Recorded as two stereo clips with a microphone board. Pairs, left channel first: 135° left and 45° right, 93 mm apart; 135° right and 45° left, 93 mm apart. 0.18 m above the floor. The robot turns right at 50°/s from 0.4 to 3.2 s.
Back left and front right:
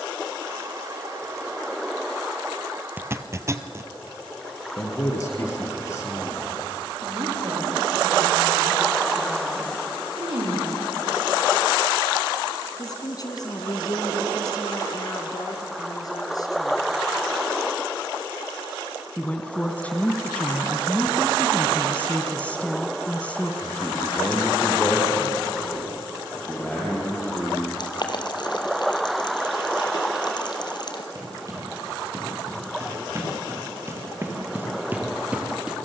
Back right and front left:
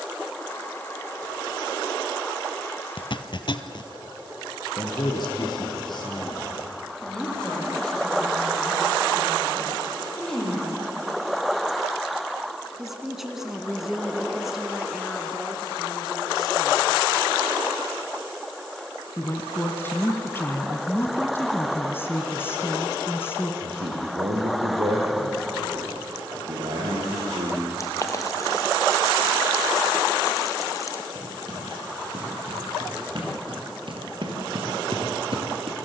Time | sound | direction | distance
3.0 | a zipper | 115° right | 1.0 m
4.8 | a man speaking | 170° right | 4 m
7.0 | a woman speaking | 55° right | 7 m
12.8 | a woman speaking | 130° left | 2 m
19.2 | a woman speaking | 170° right | 1.4 m
23.6 | a man speaking | 65° left | 5 m
27.8 | boiling | 170° left | 1.9 m
31.1 | running footsteps | 5° left | 7.5 m